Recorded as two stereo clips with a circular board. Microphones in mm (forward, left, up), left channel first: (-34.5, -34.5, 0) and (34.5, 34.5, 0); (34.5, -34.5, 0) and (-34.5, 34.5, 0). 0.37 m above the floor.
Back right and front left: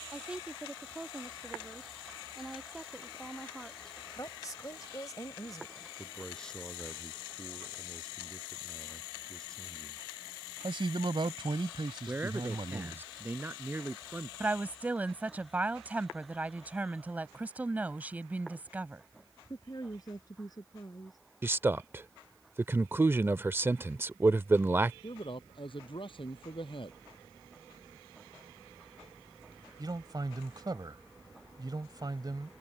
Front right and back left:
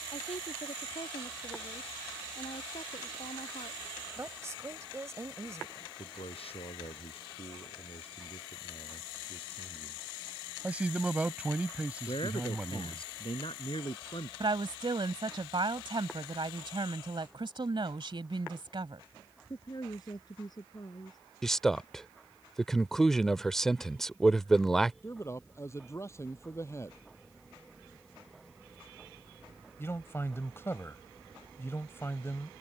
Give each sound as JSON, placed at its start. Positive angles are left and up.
{"t": 0.1, "sound": "a woman speaking", "azimuth_deg": -35}
{"t": 4.2, "sound": "a woman speaking", "azimuth_deg": -175}
{"t": 6.0, "sound": "a man speaking", "azimuth_deg": -50}
{"t": 10.6, "sound": "a man speaking", "azimuth_deg": 60}
{"t": 12.1, "sound": "a man speaking", "azimuth_deg": -25}
{"t": 14.4, "sound": "a woman speaking", "azimuth_deg": 115}
{"t": 19.5, "sound": "a woman speaking", "azimuth_deg": -90}
{"t": 21.4, "sound": "a man speaking", "azimuth_deg": 35}
{"t": 25.0, "sound": "a man speaking", "azimuth_deg": -105}
{"t": 29.8, "sound": "a man speaking", "azimuth_deg": 15}